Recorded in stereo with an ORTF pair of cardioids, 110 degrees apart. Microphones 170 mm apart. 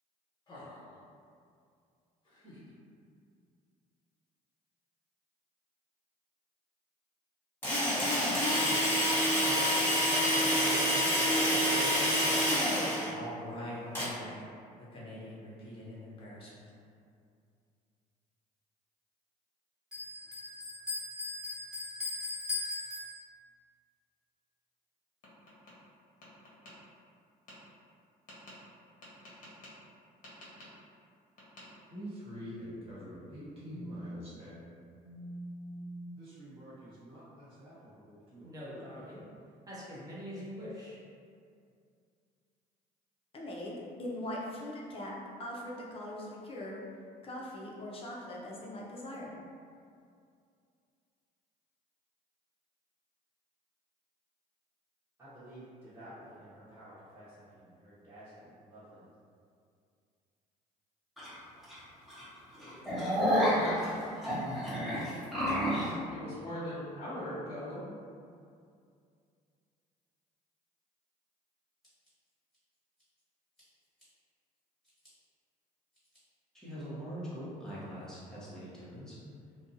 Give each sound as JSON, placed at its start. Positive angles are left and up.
{"t": 0.5, "sound": "laughter", "azimuth_deg": 30, "distance_m": 1.2}
{"t": 7.6, "sound": "a drill", "azimuth_deg": 15, "distance_m": 1.5}
{"t": 13.0, "sound": "a man speaking", "azimuth_deg": 35, "distance_m": 0.9}
{"t": 19.9, "sound": "a bell", "azimuth_deg": -5, "distance_m": 1.4}
{"t": 25.2, "sound": "tapping", "azimuth_deg": 60, "distance_m": 0.8}
{"t": 31.9, "sound": "a man speaking", "azimuth_deg": -40, "distance_m": 1.2}
{"t": 33.5, "sound": "a phone buzzing", "azimuth_deg": -65, "distance_m": 0.8}
{"t": 36.1, "sound": "a man speaking", "azimuth_deg": -30, "distance_m": 1.4}
{"t": 38.4, "sound": "a woman speaking", "azimuth_deg": -25, "distance_m": 0.8}
{"t": 43.3, "sound": "a woman speaking", "azimuth_deg": 35, "distance_m": 0.6}
{"t": 55.2, "sound": "a man speaking", "azimuth_deg": -15, "distance_m": 1.2}
{"t": 61.2, "sound": "chewing", "azimuth_deg": 0, "distance_m": 1.2}
{"t": 66.1, "sound": "a woman speaking", "azimuth_deg": 40, "distance_m": 1.0}
{"t": 71.8, "sound": "scissors", "azimuth_deg": 0, "distance_m": 1.7}
{"t": 76.5, "sound": "a man speaking", "azimuth_deg": 5, "distance_m": 1.0}